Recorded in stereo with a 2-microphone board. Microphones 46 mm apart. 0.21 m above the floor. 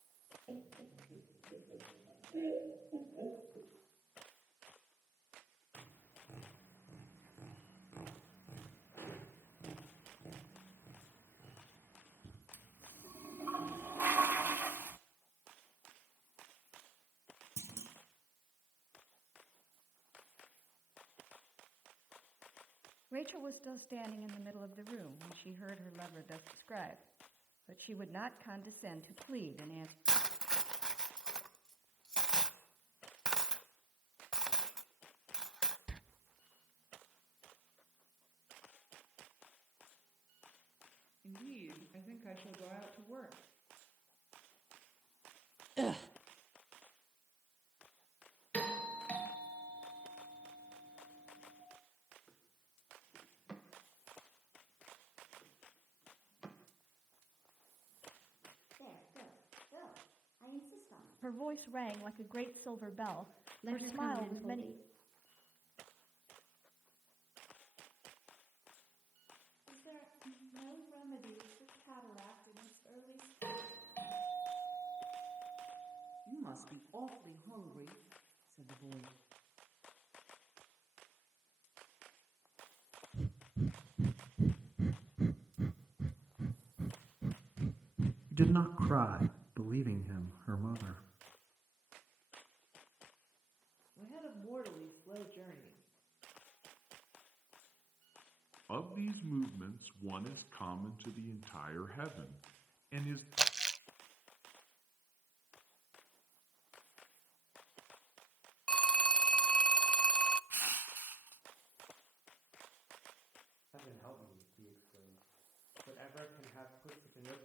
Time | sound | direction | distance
0.5 | laughter | 30° right (ahead or behind) | 1.3 m
5.7 | tapping | 65° left (ahead or behind) | 10 m
12.5 | a toilet flushing | 45° right (ahead or behind) | 0.6 m
17.6 | a clunk | 85° right | 3 m
23.1 | a woman speaking | 35° right (ahead or behind) | 1.2 m
30.1 | cutlery clinking | 15° left (ahead or behind) | 0.8 m
35.9 | a door slam | 20° right (ahead or behind) | 0.7 m
41.2 | a woman speaking | 30° left (ahead or behind) | 5 m
45.8 | a gasp | 5° right (ahead or behind) | 1.1 m
48.5 | a doorbell | 30° left (ahead or behind) | 5.5 m
52.3 | a drawer | 20° left (ahead or behind) | 2.5 m
58.8 | a woman speaking | 80° left | 8.5 m
61.2 | a woman speaking | 30° left (ahead or behind) | 1.1 m
63.6 | a woman speaking | 20° right (ahead or behind) | 3.5 m
69.7 | a woman speaking | 55° left (ahead or behind) | 6.5 m
73.4 | a doorbell | 40° left (ahead or behind) | 8.5 m
76.3 | a woman speaking | 70° right (ahead or behind) | 4.5 m
83.1 | breathing | 15° right (ahead or behind) | 0.5 m
88.3 | a man speaking | 55° right (ahead or behind) | 1.8 m
94.0 | a woman speaking | 40° left (ahead or behind) | 5 m
98.7 | a man speaking | 35° left (ahead or behind) | 1.9 m
103.4 | crumpling | 15° right (ahead or behind) | 0.5 m
108.7 | a phone ringing | 20° left (ahead or behind) | 0.6 m
110.5 | crushing | 45° right (ahead or behind) | 0.9 m
113.7 | a man speaking | 60° left (ahead or behind) | 6.5 m